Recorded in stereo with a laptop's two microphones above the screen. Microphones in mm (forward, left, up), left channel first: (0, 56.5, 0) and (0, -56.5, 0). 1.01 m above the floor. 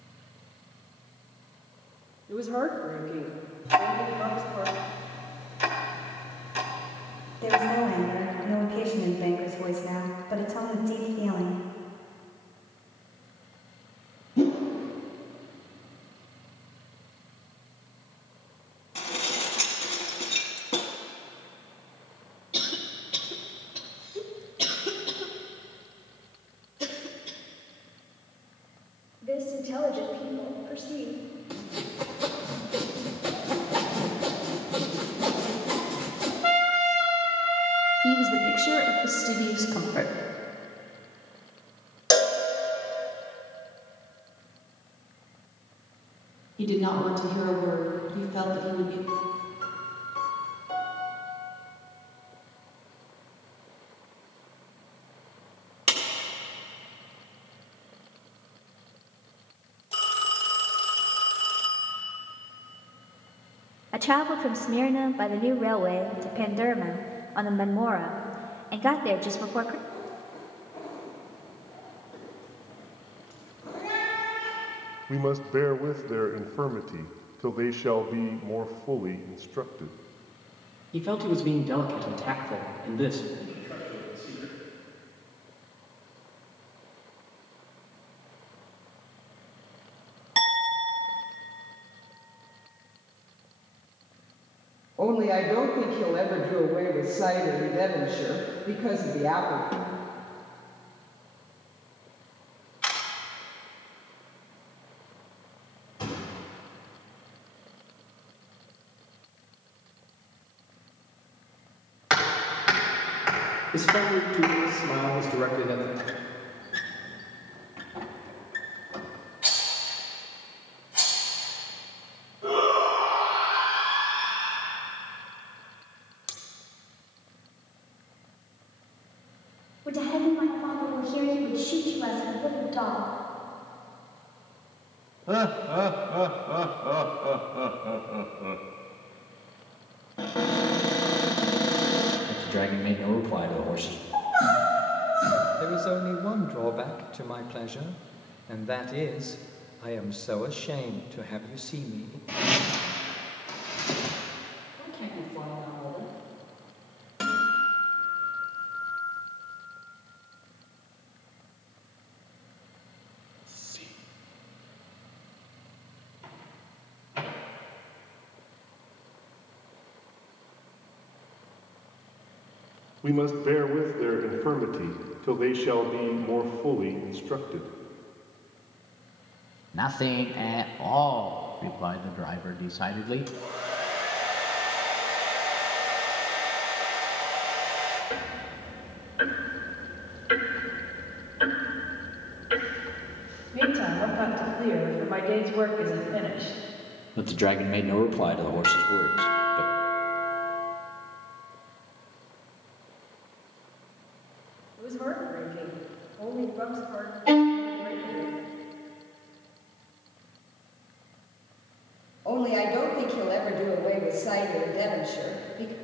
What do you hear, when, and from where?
2.3 s a woman speaking: 45° right (ahead or behind), 1.5 m
3.6 s ticking: 70° right (ahead or behind), 1.5 m
7.4 s a woman speaking: 70° left (ahead or behind), 1.5 m
14.4 s a whoosh: 70° left (ahead or behind), 1.8 m
18.9 s dishes clattering: 80° left, 1.1 m
22.5 s a cough: 65° right (ahead or behind), 1.8 m
29.2 s a woman speaking: 20° right (ahead or behind), 4 m
31.5 s sawing: 55° right (ahead or behind), 1.4 m
36.4 s a trumpet: 70° right (ahead or behind), 1.1 m
38.0 s a woman speaking: 30° left (ahead or behind), 0.8 m
42.1 s a cowbell: 35° left (ahead or behind), 0.8 m
46.6 s a woman speaking: 70° left (ahead or behind), 2.5 m
49.1 s a piano: 70° left (ahead or behind), 1.3 m
55.9 s a clap: 75° right (ahead or behind), 1.7 m
59.9 s a phone ringing: 60° left (ahead or behind), 0.8 m
63.9 s a woman speaking: 20° right (ahead or behind), 0.5 m
69.9 s a cat meowing: 30° left (ahead or behind), 3.5 m
75.1 s a man speaking: 30° right (ahead or behind), 0.6 m
80.9 s a man speaking: 35° right (ahead or behind), 1.6 m
83.4 s a man speaking: 30° left (ahead or behind), 3.5 m
90.4 s a clink: 75° right (ahead or behind), 0.5 m
95.0 s a woman speaking: 30° right (ahead or behind), 1.2 m
99.7 s a snare drum: 60° right (ahead or behind), 0.7 m
102.8 s a camera shutter: 10° left (ahead or behind), 1.1 m
106.0 s a thud: 45° left (ahead or behind), 3 m
112.1 s hammering: 10° right (ahead or behind), 3.5 m
113.7 s a man speaking: 30° left (ahead or behind), 2 m
116.0 s a squeak: 65° right (ahead or behind), 1.4 m
119.4 s a rattle: 15° right (ahead or behind), 4 m
122.4 s a shout: 80° right, 3 m
126.3 s scissors: 65° left (ahead or behind), 1.4 m
129.8 s a woman speaking: 30° left (ahead or behind), 3.5 m
135.3 s laughter: 30° right (ahead or behind), 0.9 m
140.2 s a cupboard door: 35° left (ahead or behind), 0.7 m
142.3 s a man speaking: 60° left (ahead or behind), 1.4 m
144.1 s crying: 10° left (ahead or behind), 3.5 m
145.6 s a man speaking: 5° left (ahead or behind), 0.7 m
152.3 s footsteps: 20° right (ahead or behind), 1.2 m; by 154.2 s 35° left (ahead or behind), 3 m
154.8 s a man speaking: 55° left (ahead or behind), 3.5 m
157.2 s a guitar: centre (ahead or behind), 1.8 m
163.5 s whispering: 60° right (ahead or behind), 0.8 m
166.2 s a microwave: 70° right (ahead or behind), 2.5 m
173.0 s a man speaking: 75° right (ahead or behind), 1.2 m
179.7 s a man speaking: 35° left (ahead or behind), 0.6 m
183.3 s a hair dryer: 65° right (ahead or behind), 2 m
188.1 s ticking: 65° right (ahead or behind), 1.2 m
193.5 s a woman speaking: 65° right (ahead or behind), 4 m
197.2 s a man speaking: 65° left (ahead or behind), 0.6 m
198.6 s a doorbell: 40° left (ahead or behind), 0.9 m
204.8 s a woman speaking: 30° right (ahead or behind), 4.5 m
207.3 s a violin: 80° right, 1.8 m
212.2 s a woman speaking: 65° left (ahead or behind), 2.5 m